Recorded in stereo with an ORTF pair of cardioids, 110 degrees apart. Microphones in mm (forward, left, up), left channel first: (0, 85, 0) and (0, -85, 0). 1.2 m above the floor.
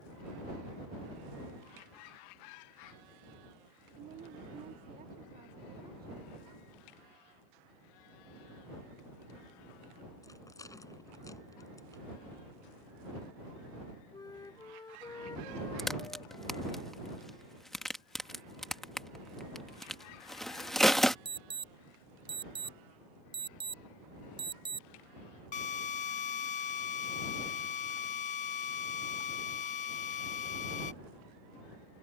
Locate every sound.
4.0 s a woman speaking: 70° right; by 6.4 s 25° right
10.2 s a rattle: 20° left
14.1 s a flute: 25° left
15.8 s a crack: straight ahead
21.2 s an alarm: 30° right
25.5 s a drill: 50° left